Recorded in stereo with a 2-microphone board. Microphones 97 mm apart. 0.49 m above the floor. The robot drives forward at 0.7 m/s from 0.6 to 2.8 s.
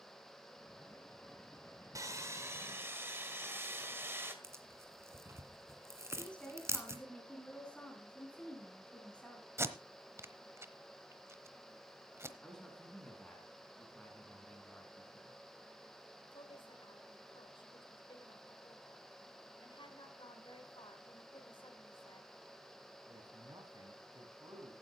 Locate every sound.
1.9 s sawing: 35° right (ahead or behind), 1.1 m; by 4.3 s 25° right (ahead or behind), 1.5 m
4.4 s tearing paper: 30° right (ahead or behind), 1.7 m
6.2 s a woman speaking: 10° left (ahead or behind), 3.5 m
9.6 s tape being pulled: 25° right (ahead or behind), 0.9 m
12.4 s a man speaking: 5° left (ahead or behind), 5.5 m
16.3 s a woman speaking: 60° left (ahead or behind), 2 m
23.1 s a man speaking: 40° right (ahead or behind), 3 m